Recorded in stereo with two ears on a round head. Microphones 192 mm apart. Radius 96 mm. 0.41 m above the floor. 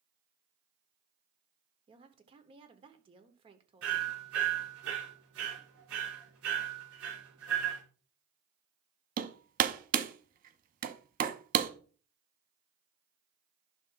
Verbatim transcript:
You'll have to count me out of that deal, Frank told him.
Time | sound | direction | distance
1.9 | a woman speaking | 25° right (ahead or behind) | 1.0 m
3.8 | hammering | 70° right (ahead or behind) | 6 m
9.2 | hammering | 40° right (ahead or behind) | 0.8 m